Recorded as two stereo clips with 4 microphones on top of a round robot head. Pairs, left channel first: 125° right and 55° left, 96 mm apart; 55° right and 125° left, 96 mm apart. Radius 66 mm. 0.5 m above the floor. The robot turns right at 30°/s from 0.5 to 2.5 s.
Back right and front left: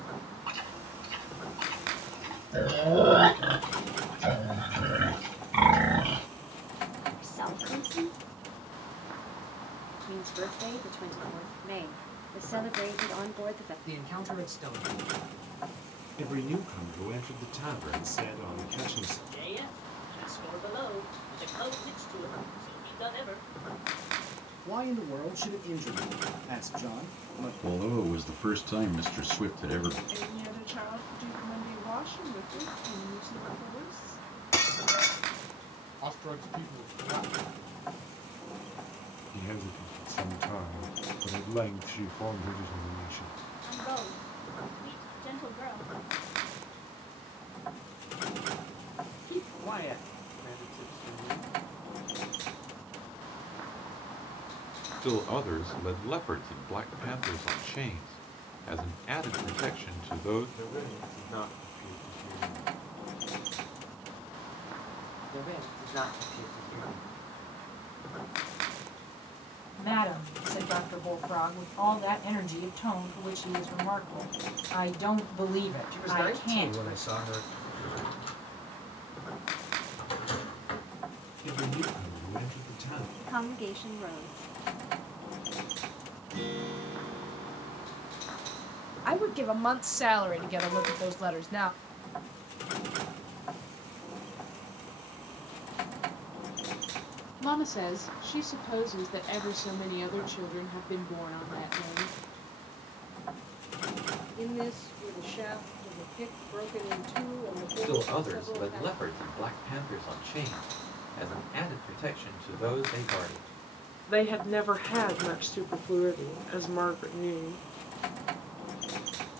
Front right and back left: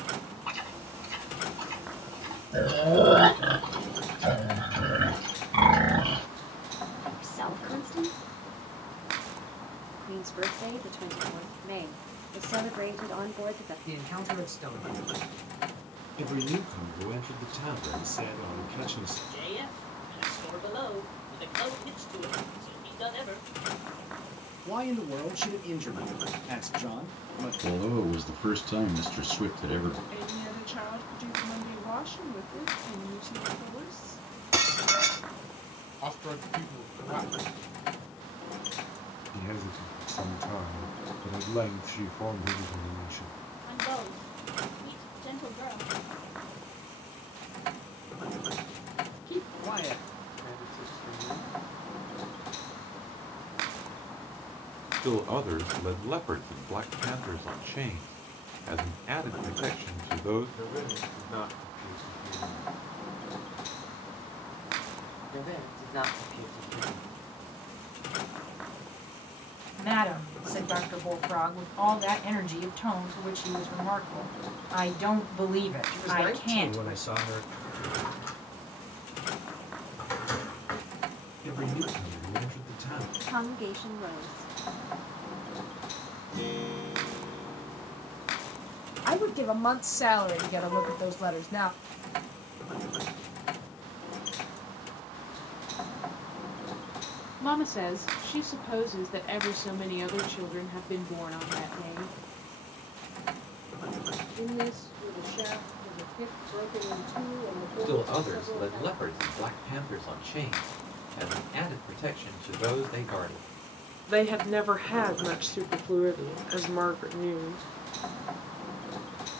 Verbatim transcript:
South Hudson? Queen's birthday, the twenty-fourth of May, is celebrated on board the vessel. The encounter at Stonehenge. Every newcomer who entered the tavern said on touching J F, that store below, with a code next to it, so he done ever. Why in the world should it injure me? Asked John. Although it was the first time Mister Swift had ever... Any other child could do the Monday washing with it and use no force. After the people collapsed. He hesitated some time, but at length she formed her determination. I'm Rose, sweet, gentle girl. Keep quiet, commanded Sid sternly. Still others led leopards and black panthers on chains, as an added protection to those... Javert did not appear to hear him. Javert did not appear to hear him. Madam, said Doctor Bullfrog with all that energy of tone for which he was remarkable, I don't believe it. She was I nineteen can't. When I saw her. Every newcomer who entered the town. The congregation rose. I would give a month's salary to get a look at those letters now. Mama says she supposes that ever so many other children have been born on that day. In this were the shaft of a pick broken in two and the bolt. Still others led leopards and black panthers on chains, as an added protection to those they guarded. They had never had much superfluity, as Margaret knew.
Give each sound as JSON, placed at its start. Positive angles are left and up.
{"t": 0.5, "sound": "chewing", "azimuth_deg": 45, "distance_m": 1.9}
{"t": 7.0, "sound": "a woman speaking", "azimuth_deg": -65, "distance_m": 2.0}
{"t": 9.9, "sound": "a woman speaking", "azimuth_deg": 95, "distance_m": 0.9}
{"t": 13.8, "sound": "a man speaking", "azimuth_deg": 80, "distance_m": 1.9}
{"t": 16.2, "sound": "a man speaking", "azimuth_deg": 115, "distance_m": 1.4}
{"t": 19.3, "sound": "a man speaking", "azimuth_deg": -70, "distance_m": 2.0}
{"t": 24.6, "sound": "a man speaking", "azimuth_deg": 55, "distance_m": 1.0}
{"t": 27.6, "sound": "a man speaking", "azimuth_deg": 110, "distance_m": 1.8}
{"t": 30.1, "sound": "a woman speaking", "azimuth_deg": 10, "distance_m": 1.3}
{"t": 34.5, "sound": "dishes clattering", "azimuth_deg": 180, "distance_m": 0.9}
{"t": 36.0, "sound": "a man speaking", "azimuth_deg": 25, "distance_m": 1.2}
{"t": 39.3, "sound": "a man speaking", "azimuth_deg": -85, "distance_m": 0.8}
{"t": 43.7, "sound": "a woman speaking", "azimuth_deg": -60, "distance_m": 1.0}
{"t": 49.3, "sound": "a man speaking", "azimuth_deg": -80, "distance_m": 0.9}
{"t": 55.0, "sound": "a man speaking", "azimuth_deg": 165, "distance_m": 0.7}
{"t": 60.6, "sound": "a man speaking", "azimuth_deg": -105, "distance_m": 1.3}
{"t": 65.3, "sound": "a man speaking", "azimuth_deg": -65, "distance_m": 2.0}
{"t": 69.8, "sound": "a woman speaking", "azimuth_deg": -120, "distance_m": 1.5}
{"t": 75.9, "sound": "a man speaking", "azimuth_deg": -65, "distance_m": 2.5}
{"t": 77.5, "sound": "a drawer", "azimuth_deg": -120, "distance_m": 0.9}
{"t": 81.4, "sound": "a man speaking", "azimuth_deg": -105, "distance_m": 2.5}
{"t": 83.2, "sound": "a woman speaking", "azimuth_deg": 120, "distance_m": 0.8}
{"t": 86.3, "sound": "a guitar", "azimuth_deg": 70, "distance_m": 1.4}
{"t": 89.0, "sound": "a woman speaking", "azimuth_deg": -30, "distance_m": 0.7}
{"t": 90.7, "sound": "a flute", "azimuth_deg": -115, "distance_m": 0.5}
{"t": 97.4, "sound": "a woman speaking", "azimuth_deg": -110, "distance_m": 0.9}
{"t": 104.4, "sound": "a woman speaking", "azimuth_deg": 140, "distance_m": 0.9}
{"t": 107.8, "sound": "a man speaking", "azimuth_deg": -60, "distance_m": 1.6}
{"t": 114.1, "sound": "a woman speaking", "azimuth_deg": -175, "distance_m": 0.8}